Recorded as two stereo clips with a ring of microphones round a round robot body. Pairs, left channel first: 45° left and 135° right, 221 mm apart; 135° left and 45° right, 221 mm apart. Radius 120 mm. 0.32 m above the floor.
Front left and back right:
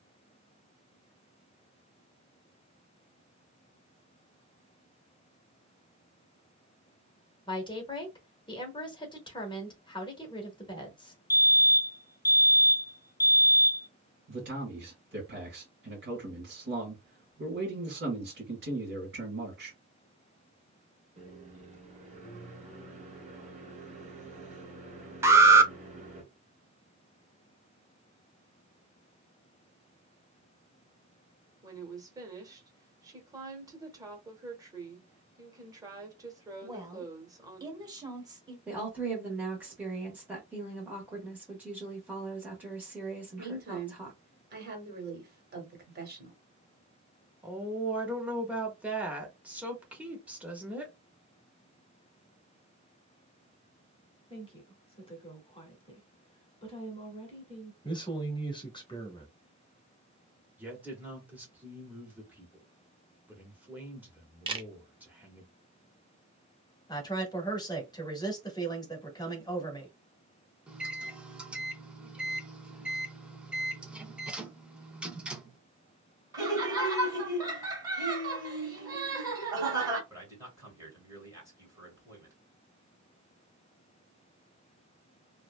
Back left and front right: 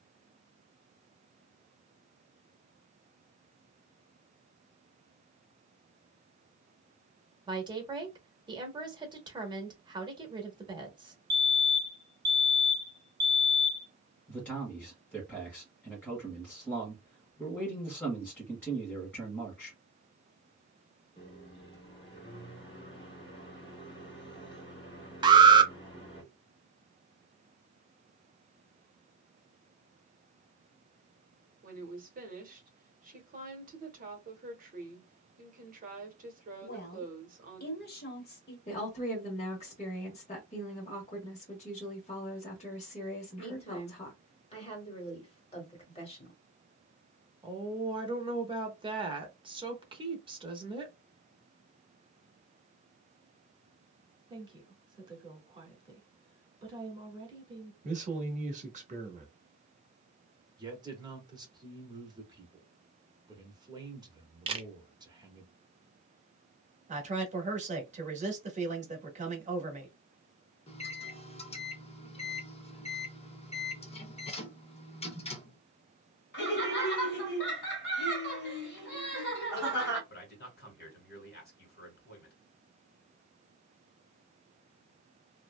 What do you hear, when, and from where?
7.5 s a woman speaking: straight ahead, 1.0 m
11.3 s a fire alarm: 5° right, 1.9 m
14.3 s a man speaking: 145° right, 1.4 m
21.2 s a microwave: 170° right, 1.4 m
25.2 s an alarm: 75° right, 0.5 m
31.6 s a woman speaking: 70° right, 1.1 m
36.6 s a woman speaking: 155° left, 1.2 m
38.7 s a woman speaking: 150° left, 1.0 m
43.4 s a woman speaking: 170° right, 1.6 m
47.4 s a woman speaking: 60° right, 0.9 m
54.3 s a woman speaking: 5° left, 1.4 m
57.8 s a man speaking: 15° right, 1.1 m
60.6 s a man speaking: 65° right, 1.1 m
64.5 s a camera shutter: 90° right, 0.6 m
66.9 s a man speaking: 15° right, 1.1 m
70.7 s a microwave: 145° left, 0.6 m
76.3 s laughter: 155° left, 1.8 m
80.1 s a man speaking: 155° left, 2.0 m